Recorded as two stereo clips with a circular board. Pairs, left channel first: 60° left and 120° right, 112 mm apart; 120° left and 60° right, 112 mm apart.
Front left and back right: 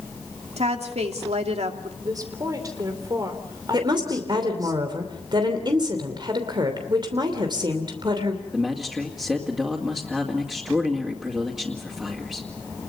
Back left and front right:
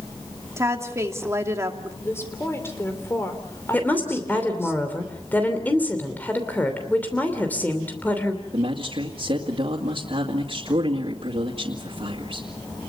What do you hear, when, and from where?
0.6 s a woman speaking: 125° right, 2.5 m
2.0 s a woman speaking: 175° right, 4 m
3.7 s a woman speaking: 165° right, 3 m
8.5 s a man speaking: 35° right, 2.5 m